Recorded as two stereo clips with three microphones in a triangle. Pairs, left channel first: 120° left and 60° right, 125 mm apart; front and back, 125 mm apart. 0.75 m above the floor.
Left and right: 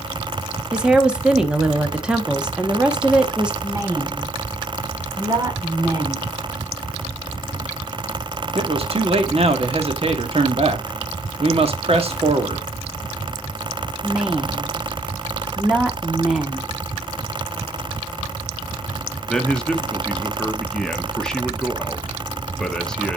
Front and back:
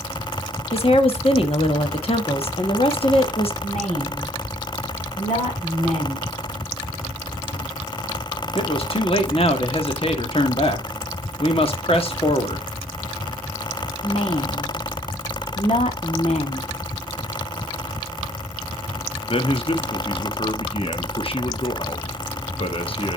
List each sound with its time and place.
0.7 s a woman speaking: 20° left, 1.1 m
3.6 s a woman speaking: straight ahead, 2.5 m
8.6 s a man speaking: 30° right, 1.3 m
14.0 s a woman speaking: 25° left, 1.2 m
19.3 s a man speaking: 35° left, 0.8 m